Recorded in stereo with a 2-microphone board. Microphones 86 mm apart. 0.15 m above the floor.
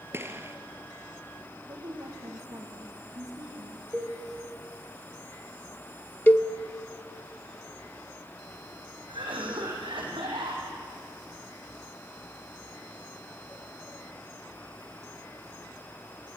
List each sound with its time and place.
0.1 s a gunshot: 30° right (ahead or behind), 1.6 m
1.7 s a woman speaking: 45° right (ahead or behind), 6 m
3.9 s a cowbell: 15° right (ahead or behind), 5.5 m
6.3 s a cowbell: 20° left (ahead or behind), 0.6 m
9.1 s a cough: 75° right (ahead or behind), 6 m